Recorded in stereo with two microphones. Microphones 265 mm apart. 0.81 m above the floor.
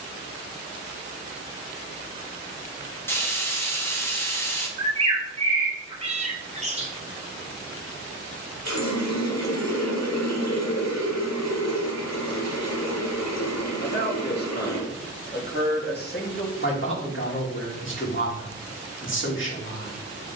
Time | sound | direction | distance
3.1 | frying | 10° left (ahead or behind) | 1.7 m
4.8 | a bird | 25° right (ahead or behind) | 1.6 m
8.7 | a running tap | 75° left (ahead or behind) | 1.5 m
13.8 | a man speaking | 40° left (ahead or behind) | 1.5 m
16.6 | a man speaking | 45° left (ahead or behind) | 2.5 m